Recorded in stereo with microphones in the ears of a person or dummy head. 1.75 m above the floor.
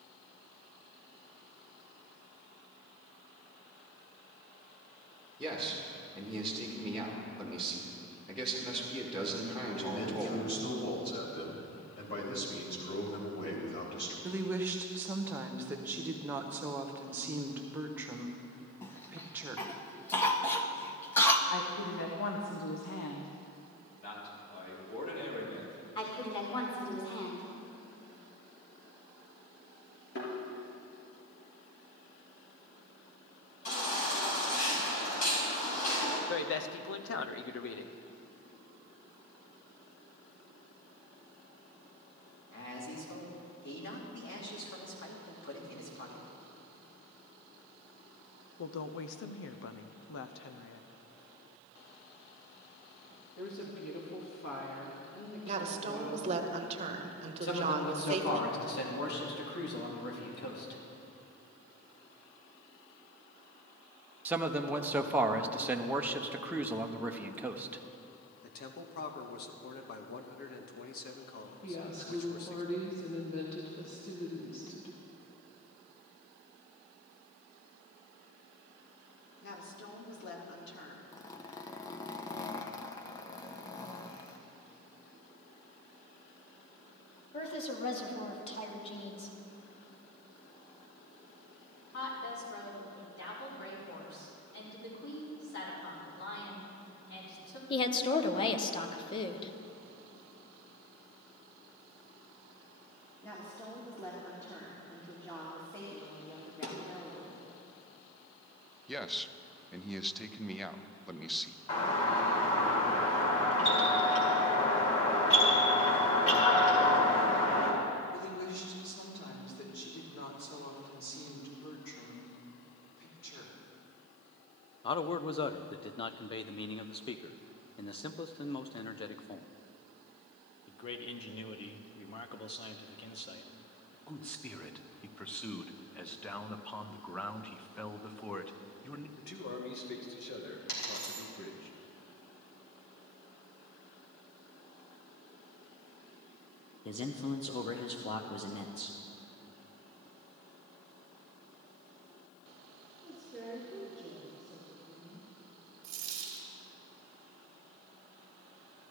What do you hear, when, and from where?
5.4 s a man speaking: 5° left (ahead or behind), 2.0 m
9.7 s a man speaking: 55° left (ahead or behind), 3.5 m
14.2 s a woman speaking: 10° right (ahead or behind), 0.7 m
18.8 s a cough: 15° left (ahead or behind), 1.5 m
21.5 s a woman speaking: 65° left (ahead or behind), 1.0 m
24.0 s a man speaking: 45° left (ahead or behind), 4.5 m
25.9 s a woman speaking: 30° left (ahead or behind), 1.8 m
30.1 s a thud: 70° left (ahead or behind), 5 m
33.6 s a baby crying: 45° left (ahead or behind), 6 m
36.3 s a man speaking: 85° left, 0.9 m
42.5 s a man speaking: 65° left (ahead or behind), 2.5 m
48.6 s a woman speaking: 75° left (ahead or behind), 0.7 m
53.4 s a woman speaking: 70° left (ahead or behind), 2 m
55.5 s a woman speaking: 40° right (ahead or behind), 1.2 m
57.4 s a man speaking: 60° left (ahead or behind), 2.5 m
64.2 s a man speaking: 10° right (ahead or behind), 0.9 m
68.4 s a man speaking: 60° left (ahead or behind), 1.4 m
71.6 s a woman speaking: 35° left (ahead or behind), 1.5 m
79.4 s a woman speaking: 70° left (ahead or behind), 3 m
81.1 s a zipper: 20° left (ahead or behind), 1.0 m
87.3 s a woman speaking: 35° left (ahead or behind), 2.5 m
91.9 s a woman speaking: 75° left (ahead or behind), 4.5 m
97.7 s a woman speaking: 30° left (ahead or behind), 1.0 m
103.2 s a woman speaking: 15° left (ahead or behind), 2.5 m
106.6 s a thud: 55° left (ahead or behind), 2 m
108.9 s a man speaking: centre (ahead or behind), 0.6 m
111.7 s a doorbell: 35° left (ahead or behind), 2.0 m
118.1 s a woman speaking: 60° left (ahead or behind), 3.5 m
124.8 s a man speaking: 30° left (ahead or behind), 0.5 m
130.7 s a man speaking: 35° left (ahead or behind), 0.8 m
134.1 s a man speaking: 10° left (ahead or behind), 0.7 m
139.2 s a man speaking: 65° left (ahead or behind), 1.5 m
140.7 s a dropped coin: 65° left (ahead or behind), 4 m
146.8 s a man speaking: 35° left (ahead or behind), 0.7 m
153.0 s a woman speaking: 5° left (ahead or behind), 4 m
155.8 s a dropped coin: 45° right (ahead or behind), 1.9 m